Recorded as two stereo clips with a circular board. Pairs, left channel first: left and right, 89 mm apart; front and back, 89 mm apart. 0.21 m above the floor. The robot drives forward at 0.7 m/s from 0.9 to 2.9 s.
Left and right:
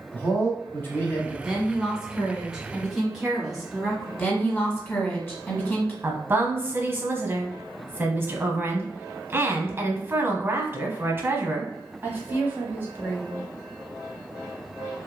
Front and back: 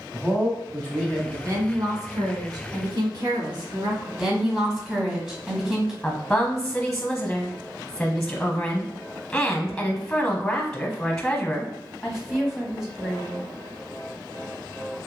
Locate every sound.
0.1 s a man speaking: 55° left, 1.9 m; by 1.3 s 75° left, 1.8 m
1.4 s a woman speaking: 170° right, 1.5 m; by 4.1 s 175° right, 2.5 m
4.2 s a woman speaking: 105° left, 1.3 m
6.0 s a woman speaking: 75° right, 1.1 m
12.0 s a woman speaking: 100° right, 1.4 m